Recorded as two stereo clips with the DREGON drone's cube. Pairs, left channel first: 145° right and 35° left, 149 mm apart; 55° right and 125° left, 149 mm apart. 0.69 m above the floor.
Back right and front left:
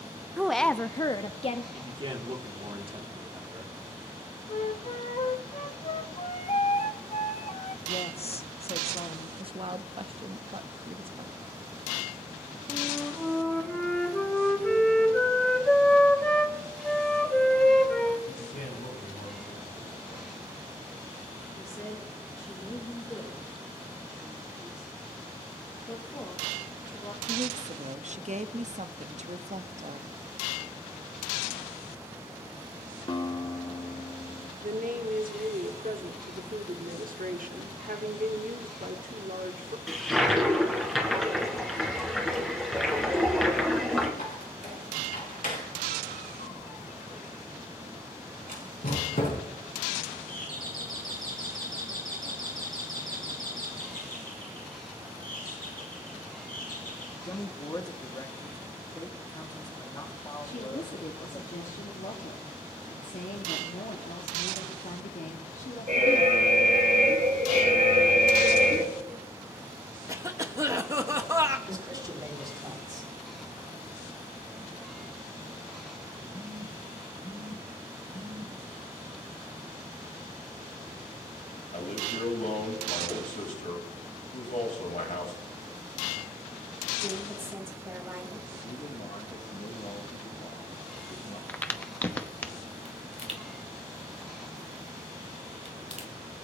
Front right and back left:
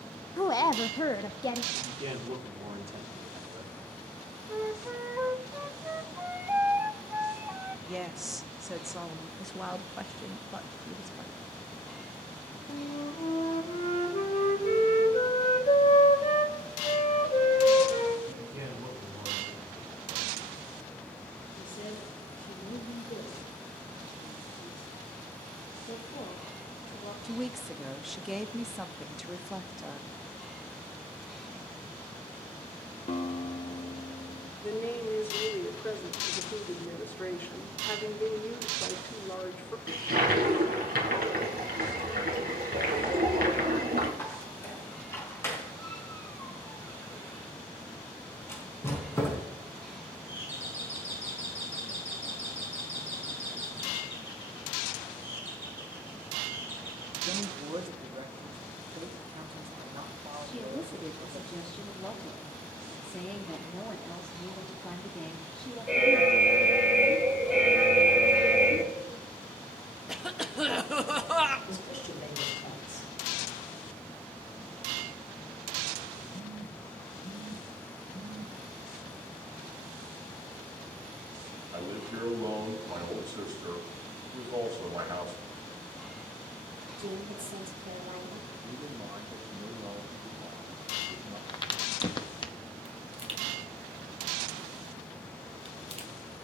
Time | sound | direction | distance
0.4 | a woman speaking | 30° right | 0.5 m
1.7 | a man speaking | 85° left | 2 m
4.5 | a flute | 165° right | 0.7 m
7.8 | a woman speaking | 150° right | 0.8 m
9.4 | a woman speaking | 30° left | 0.6 m
12.7 | a flute | 65° right | 1.6 m
18.3 | a man speaking | 165° right | 6 m
21.6 | a woman speaking | 80° right | 2.5 m
25.9 | a woman speaking | 90° right | 2 m
27.2 | a woman speaking | 35° left | 0.7 m
33.1 | a guitar | 90° right | 0.9 m
34.6 | a woman speaking | 20° left | 1.6 m
39.9 | a toilet flushing | 125° left | 3.5 m
44.2 | a squeak | 125° right | 4.5 m
50.3 | a doorbell | 160° right | 8 m
57.2 | a man speaking | 160° left | 1.6 m
60.4 | a woman speaking | 140° right | 1.5 m
65.9 | an alarm | 40° left | 4 m
70.1 | a cough | 45° left | 1.1 m
71.7 | a man speaking | 25° right | 4 m
76.3 | a phone buzzing | 85° right | 1.8 m
81.7 | a man speaking | 175° right | 3.5 m
87.0 | a woman speaking | 110° left | 3.5 m
88.5 | a man speaking | 175° right | 2.5 m
91.5 | a crack | 80° right | 0.9 m
92.8 | a pop | 75° left | 2 m